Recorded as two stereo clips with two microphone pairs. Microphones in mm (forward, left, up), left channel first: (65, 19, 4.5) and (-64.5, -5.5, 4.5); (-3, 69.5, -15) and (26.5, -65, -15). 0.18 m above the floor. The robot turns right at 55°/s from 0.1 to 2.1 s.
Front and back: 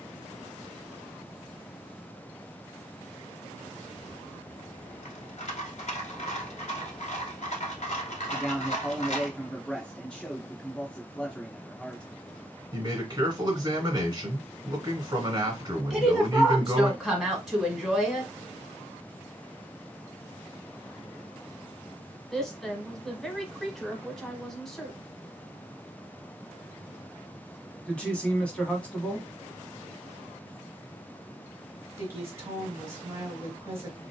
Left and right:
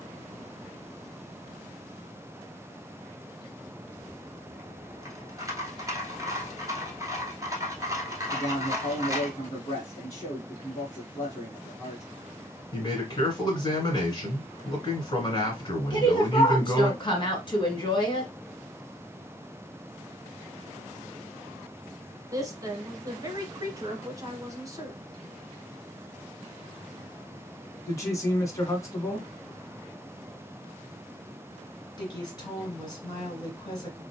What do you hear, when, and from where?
4.0 s a rattle: 15° right, 1.0 m
8.3 s a man speaking: 90° left, 1.3 m
12.7 s a man speaking: 145° left, 2 m
15.9 s a woman speaking: 105° left, 1.5 m
22.3 s a woman speaking: 70° right, 1.1 m
27.9 s a woman speaking: 80° left, 1.3 m
32.0 s a woman speaking: 135° left, 2.0 m